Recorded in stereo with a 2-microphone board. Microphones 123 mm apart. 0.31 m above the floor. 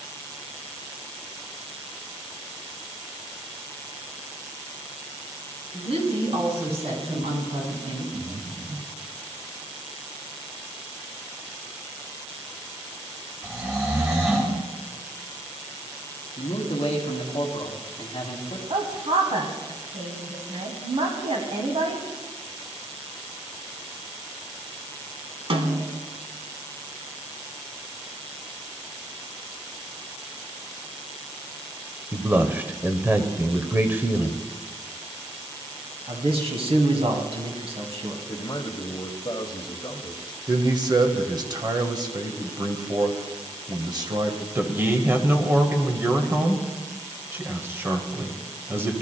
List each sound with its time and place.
5.7 s a woman speaking: 60° right (ahead or behind), 3 m; by 8.0 s 70° right (ahead or behind), 4.5 m
8.1 s breathing: 40° right (ahead or behind), 2.5 m
13.4 s snoring: 20° right (ahead or behind), 3 m
16.4 s a man speaking: 45° left (ahead or behind), 2 m
18.7 s a woman speaking: 55° right (ahead or behind), 1.6 m
25.5 s a snare drum: 55° right (ahead or behind), 1.4 m
32.1 s a man speaking: 15° right (ahead or behind), 0.9 m
36.1 s a man speaking: 55° right (ahead or behind), 2.0 m
38.3 s a man speaking: 40° left (ahead or behind), 1.1 m
40.5 s a man speaking: 35° right (ahead or behind), 1.3 m
44.5 s a man speaking: 20° right (ahead or behind), 1.3 m